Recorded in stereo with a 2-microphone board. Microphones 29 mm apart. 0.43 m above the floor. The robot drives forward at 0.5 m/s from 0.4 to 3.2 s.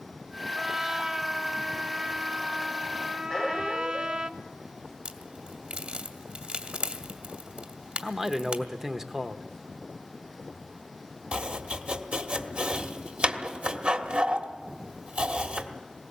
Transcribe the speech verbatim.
How am I to know what the thing is called?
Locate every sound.
0.6 s a trumpet: 15° right (ahead or behind), 1.4 m; by 4.3 s 30° right (ahead or behind), 0.8 m
3.3 s a squeak: 25° left (ahead or behind), 0.6 m
5.0 s a crack: 50° right (ahead or behind), 2.0 m
8.0 s a man speaking: 15° right (ahead or behind), 0.7 m
11.3 s chopping: 50° right (ahead or behind), 1.5 m